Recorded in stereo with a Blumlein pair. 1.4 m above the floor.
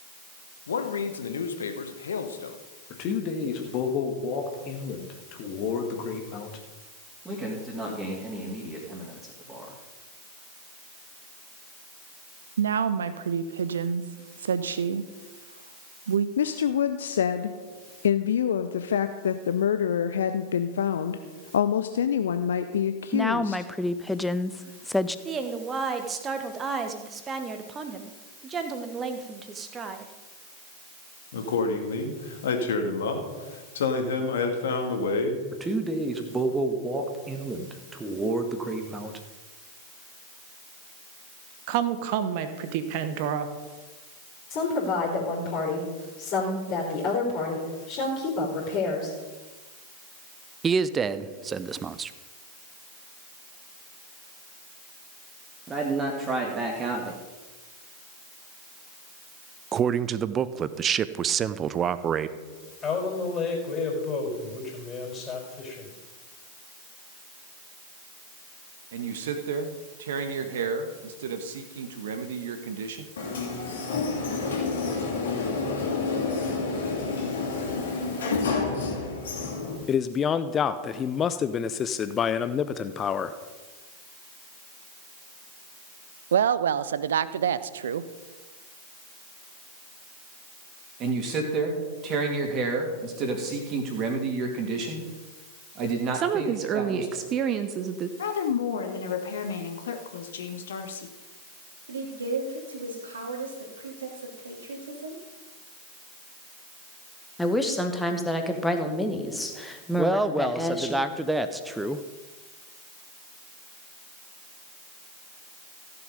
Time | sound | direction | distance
0.7 | a man speaking | 65° left | 1.2 m
2.9 | a man speaking | 40° left | 1.8 m
7.2 | a man speaking | 10° right | 3 m
12.6 | a woman speaking | 65° right | 0.5 m
16.4 | a woman speaking | 65° left | 0.5 m
23.1 | a woman speaking | 5° left | 0.6 m
25.2 | a woman speaking | 20° right | 1.5 m
31.3 | a man speaking | 60° left | 2 m
35.5 | a man speaking | 15° right | 1.3 m
41.7 | a woman speaking | 45° right | 1.2 m
44.5 | a woman speaking | 40° left | 3.5 m
50.6 | a man speaking | 20° right | 0.6 m
55.7 | a man speaking | 20° right | 1.5 m
59.7 | a man speaking | 25° right | 0.5 m
62.8 | a man speaking | 25° left | 4.5 m
68.9 | a man speaking | 60° right | 1.4 m
73.2 | a sliding door | 65° left | 3 m
79.9 | a man speaking | 25° left | 0.5 m
86.3 | a woman speaking | 65° right | 0.5 m
91.0 | a man speaking | 35° right | 3 m
96.1 | a woman speaking | 30° right | 0.7 m
98.2 | a woman speaking | 60° left | 1.5 m
101.9 | a woman speaking | 70° right | 3 m
107.4 | a woman speaking | 5° left | 1.7 m
110.0 | a woman speaking | 5° right | 0.6 m